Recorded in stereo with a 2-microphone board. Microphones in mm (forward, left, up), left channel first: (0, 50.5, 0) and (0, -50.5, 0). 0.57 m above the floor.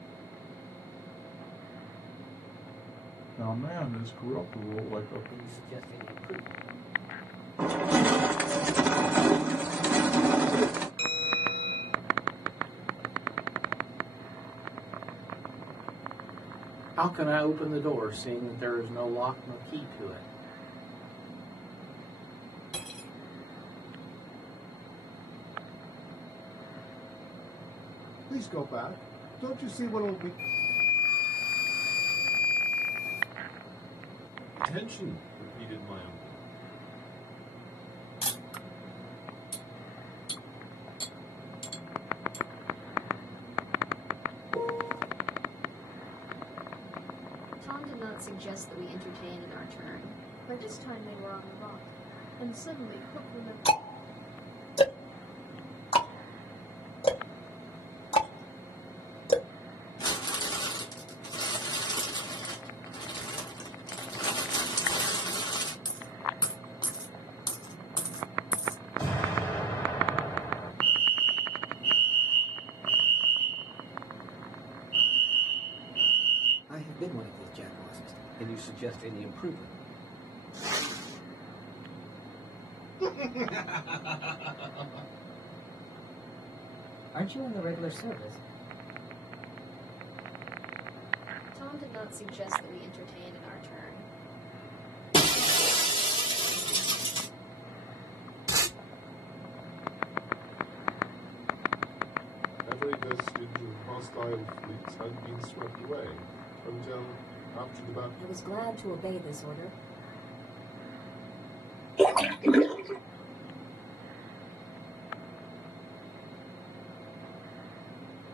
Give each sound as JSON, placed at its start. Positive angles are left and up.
{"t": 3.4, "sound": "a man speaking", "side_deg": 20, "distance_m": 0.7}
{"t": 5.3, "sound": "a man speaking", "side_deg": 25, "distance_m": 1.3}
{"t": 7.6, "sound": "crushing", "side_deg": -20, "distance_m": 0.5}
{"t": 11.0, "sound": "a bell", "side_deg": -70, "distance_m": 0.5}
{"t": 17.0, "sound": "a man speaking", "side_deg": -20, "distance_m": 1.0}
{"t": 22.7, "sound": "cutlery clinking", "side_deg": 0, "distance_m": 1.2}
{"t": 28.3, "sound": "a man speaking", "side_deg": 40, "distance_m": 0.7}
{"t": 30.4, "sound": "a flute", "side_deg": -35, "distance_m": 0.9}
{"t": 34.6, "sound": "a man speaking", "side_deg": 25, "distance_m": 2.0}
{"t": 38.2, "sound": "a camera shutter", "side_deg": 80, "distance_m": 1.9}
{"t": 39.5, "sound": "cutlery clinking", "side_deg": 60, "distance_m": 1.1}
{"t": 44.5, "sound": "a piano", "side_deg": 0, "distance_m": 1.0}
{"t": 47.6, "sound": "a woman speaking", "side_deg": -5, "distance_m": 1.5}
{"t": 50.5, "sound": "a woman speaking", "side_deg": 40, "distance_m": 1.2}
{"t": 53.6, "sound": "ticking", "side_deg": 80, "distance_m": 0.9}
{"t": 60.0, "sound": "crumpling", "side_deg": 45, "distance_m": 1.1}
{"t": 65.8, "sound": "a dropped coin", "side_deg": 55, "distance_m": 0.8}
{"t": 69.0, "sound": "an explosion", "side_deg": 30, "distance_m": 1.8}
{"t": 70.8, "sound": "a fire alarm", "side_deg": 15, "distance_m": 1.8}
{"t": 76.7, "sound": "a man speaking", "side_deg": 5, "distance_m": 0.9}
{"t": 78.4, "sound": "a man speaking", "side_deg": 10, "distance_m": 0.7}
{"t": 80.5, "sound": "a whoosh", "side_deg": -35, "distance_m": 0.8}
{"t": 83.0, "sound": "laughter", "side_deg": 65, "distance_m": 1.8}
{"t": 87.1, "sound": "a man speaking", "side_deg": 50, "distance_m": 1.7}
{"t": 91.5, "sound": "a woman speaking", "side_deg": 0, "distance_m": 1.1}
{"t": 95.1, "sound": "breaking glass", "side_deg": 65, "distance_m": 1.5}
{"t": 98.5, "sound": "tape being pulled", "side_deg": -30, "distance_m": 0.5}
{"t": 102.6, "sound": "a man speaking", "side_deg": 30, "distance_m": 1.5}
{"t": 108.2, "sound": "a woman speaking", "side_deg": 45, "distance_m": 1.5}
{"t": 112.0, "sound": "a splash", "side_deg": 0, "distance_m": 0.8}